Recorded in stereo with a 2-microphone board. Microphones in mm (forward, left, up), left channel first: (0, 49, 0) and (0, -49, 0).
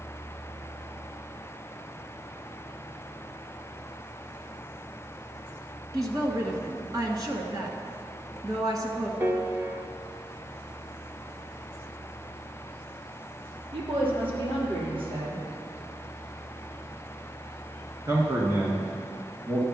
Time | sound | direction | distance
5.9 | a woman speaking | 40° right (ahead or behind) | 1.5 m
9.2 | a piano | 20° right (ahead or behind) | 0.7 m
13.7 | a woman speaking | 60° right (ahead or behind) | 3.5 m
18.1 | a man speaking | 35° right (ahead or behind) | 1.8 m